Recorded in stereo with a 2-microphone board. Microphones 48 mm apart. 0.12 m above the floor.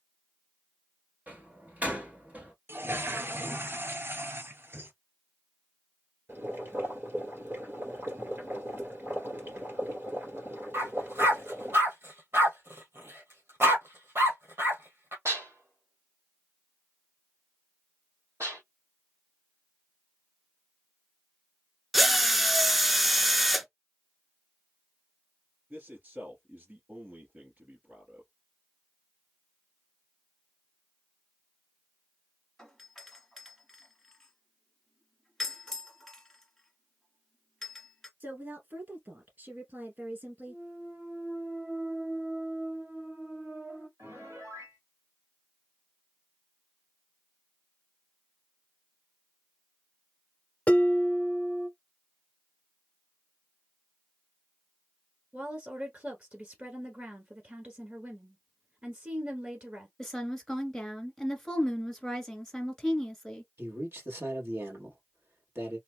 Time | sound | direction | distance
1.3 | a door slam | 30° right (ahead or behind) | 1.3 m
2.7 | a toilet flushing | 50° right (ahead or behind) | 0.7 m
6.3 | boiling | 55° right (ahead or behind) | 2.5 m
10.7 | a dog barking | 55° right (ahead or behind) | 1.5 m
15.2 | dishes clattering | 70° right (ahead or behind) | 2.5 m
21.9 | a drill | 5° right (ahead or behind) | 0.5 m
25.7 | a man speaking | 40° right (ahead or behind) | 2.5 m
32.6 | a doorbell | 5° left (ahead or behind) | 1.9 m
38.2 | a woman speaking | 45° right (ahead or behind) | 2 m
40.5 | a clunk | 55° right (ahead or behind) | 3 m
44.0 | a piano | 70° right (ahead or behind) | 2.5 m
50.7 | dishes clattering | 25° left (ahead or behind) | 0.8 m
55.3 | a woman speaking | 40° right (ahead or behind) | 1.4 m
60.0 | a woman speaking | centre (ahead or behind) | 1.5 m
63.6 | a man speaking | 60° right (ahead or behind) | 2.5 m